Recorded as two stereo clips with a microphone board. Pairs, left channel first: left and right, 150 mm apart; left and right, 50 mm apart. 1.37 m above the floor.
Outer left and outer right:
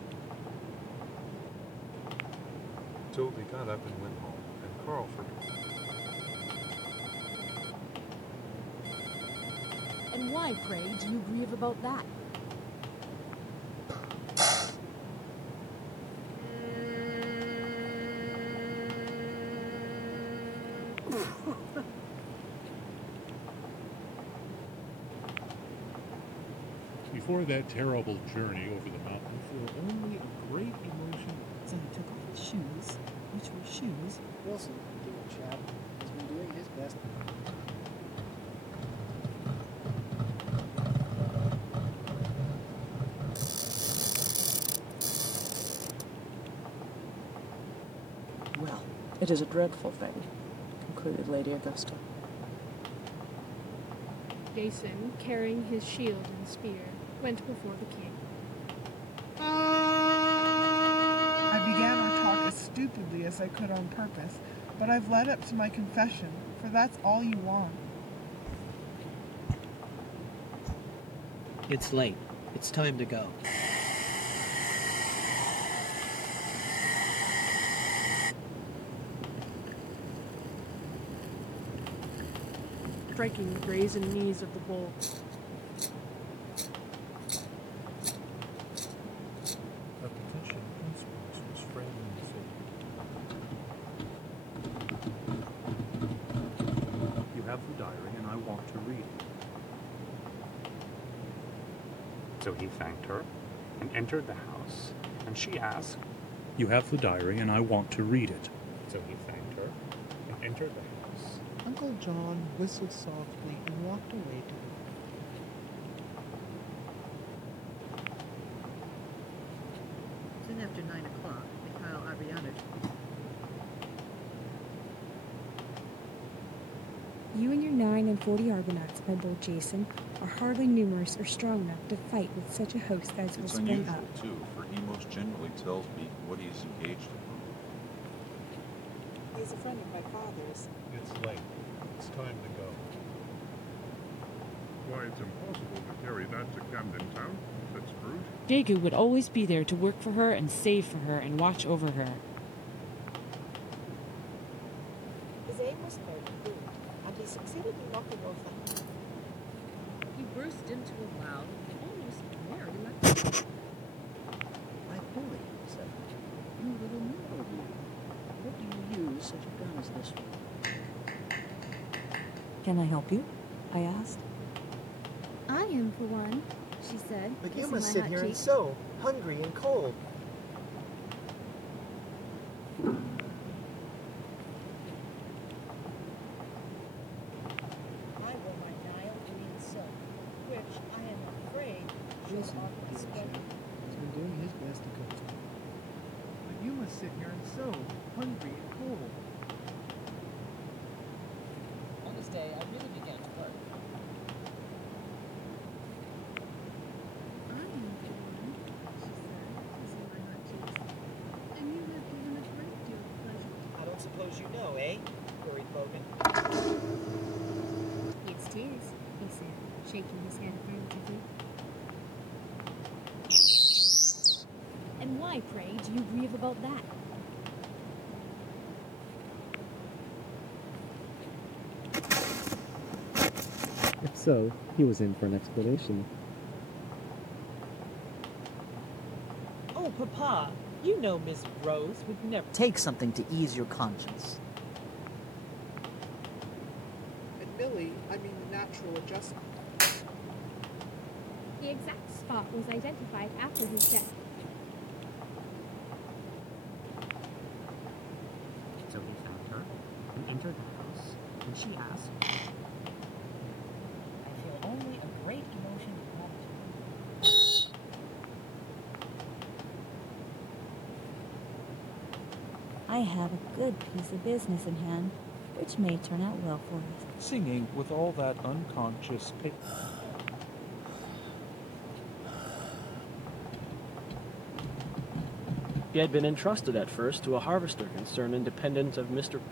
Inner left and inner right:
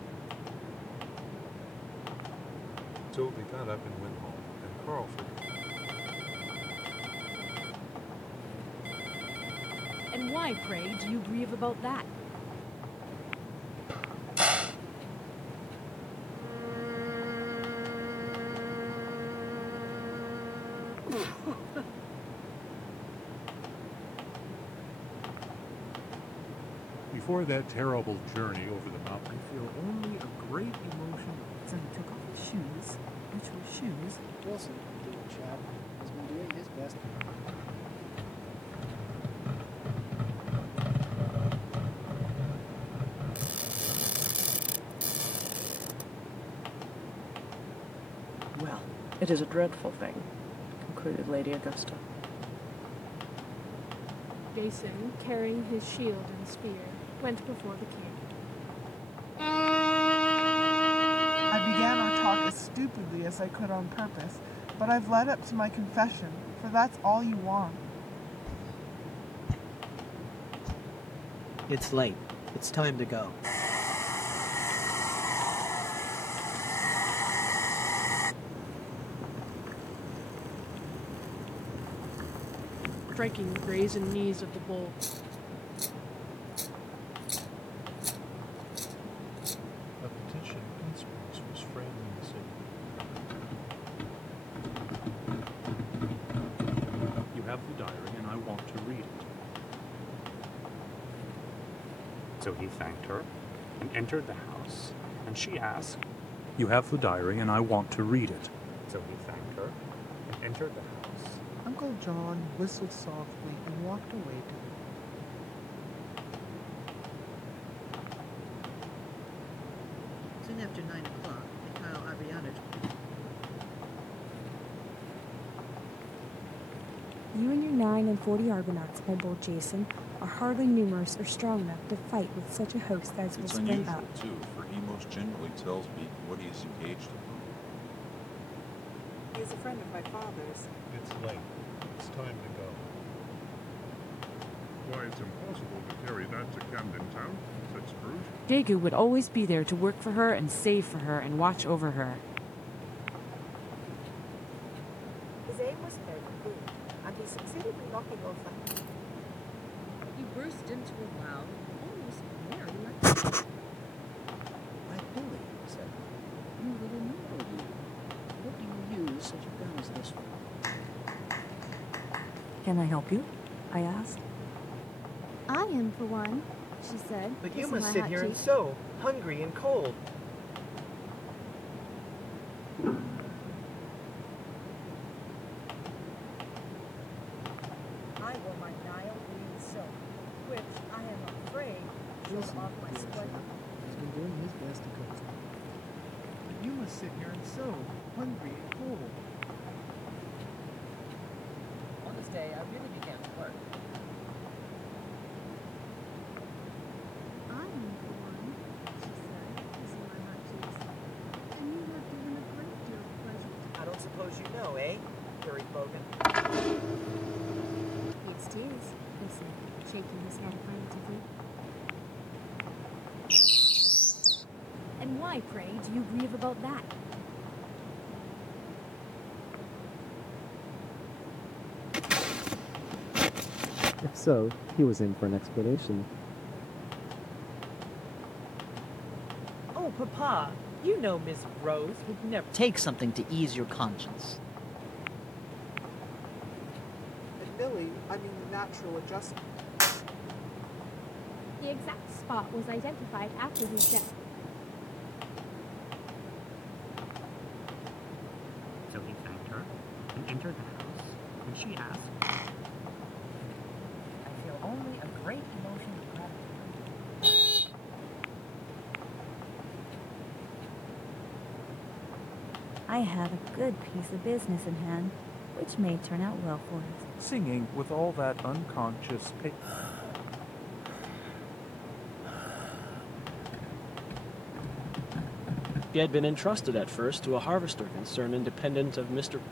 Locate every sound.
3.1 s a man speaking: 5° right (ahead or behind)
5.4 s a ringtone: 30° right (ahead or behind)
10.1 s a woman speaking: 25° left (ahead or behind)
13.9 s a crack: 25° right (ahead or behind)
16.4 s a violin: 80° right
21.1 s a giggle: 20° right (ahead or behind)
27.1 s a man speaking: 70° left (ahead or behind)
29.3 s a man speaking: 55° left (ahead or behind)
31.7 s a woman speaking: 45° right (ahead or behind)
34.4 s a man speaking: centre (ahead or behind)
37.0 s cutlery clinking: 30° right (ahead or behind)
43.4 s crushing: 30° right (ahead or behind)
48.5 s a woman speaking: 35° right (ahead or behind)
54.5 s a woman speaking: 70° right (ahead or behind)
59.4 s a violin: 20° left (ahead or behind)
61.5 s a woman speaking: 85° right
68.5 s a whoosh: 15° left (ahead or behind)
71.7 s a man speaking: 80° left
73.4 s a hair dryer: 70° left (ahead or behind)
78.4 s a zipper: 70° right (ahead or behind)
83.2 s a woman speaking: 15° left (ahead or behind)
85.0 s a dropped coin: 5° right (ahead or behind)
90.0 s a man speaking: 15° right (ahead or behind)
92.9 s cutlery clinking: 35° left (ahead or behind)
97.3 s a man speaking: 20° right (ahead or behind)
102.4 s a man speaking: 5° left (ahead or behind)
106.6 s a man speaking: 80° left
108.9 s a man speaking: 85° right
111.7 s a woman speaking: 60° right (ahead or behind)
120.4 s a man speaking: 10° right (ahead or behind)
122.8 s a drawer: 25° left (ahead or behind)
127.3 s a woman speaking: 85° right
133.4 s a man speaking: 5° left (ahead or behind)
139.3 s a woman speaking: 45° left (ahead or behind)
140.9 s a man speaking: centre (ahead or behind)
144.9 s a man speaking: 10° left (ahead or behind)
148.5 s a woman speaking: 55° left (ahead or behind)
155.5 s a woman speaking: 45° right (ahead or behind)
158.7 s a camera shutter: 30° left (ahead or behind)
160.2 s a woman speaking: 5° right (ahead or behind)
163.0 s breathing: 55° left (ahead or behind)
164.8 s a man speaking: 5° right (ahead or behind)
170.6 s a clap: 85° left
172.6 s a woman speaking: 45° left (ahead or behind)
175.5 s a woman speaking: 75° left (ahead or behind)
177.4 s a man speaking: 30° right (ahead or behind)
182.8 s a piano: 25° left (ahead or behind)
188.2 s a woman speaking: 55° left (ahead or behind)
192.3 s a man speaking: 85° right
196.5 s a man speaking: 10° right (ahead or behind)
202.0 s a man speaking: 45° right (ahead or behind)
207.5 s a woman speaking: 90° right
213.8 s a man speaking: 55° right (ahead or behind)
216.2 s a drill: 25° left (ahead or behind)
218.2 s a woman speaking: 90° right
223.3 s a bird: 25° left (ahead or behind)
225.0 s a woman speaking: 45° right (ahead or behind)
231.9 s scissors: 20° right (ahead or behind)
234.0 s a man speaking: 85° left
239.8 s a woman speaking: 40° right (ahead or behind)
242.5 s a man speaking: 20° left (ahead or behind)
247.4 s a woman speaking: 85° left
249.8 s a clap: 80° right
251.6 s a woman speaking: 70° left (ahead or behind)
253.6 s keys jangling: 15° right (ahead or behind)
258.9 s a man speaking: 30° right (ahead or behind)
262.2 s a dropped coin: 55° right (ahead or behind)
264.2 s a man speaking: 50° left (ahead or behind)
267.2 s a car horn: 30° right (ahead or behind)
272.9 s a woman speaking: 40° right (ahead or behind)
277.2 s a man speaking: 45° left (ahead or behind)
279.6 s a gasp: 35° right (ahead or behind)
283.2 s cutlery clinking: 40° left (ahead or behind)
285.9 s a man speaking: 10° right (ahead or behind)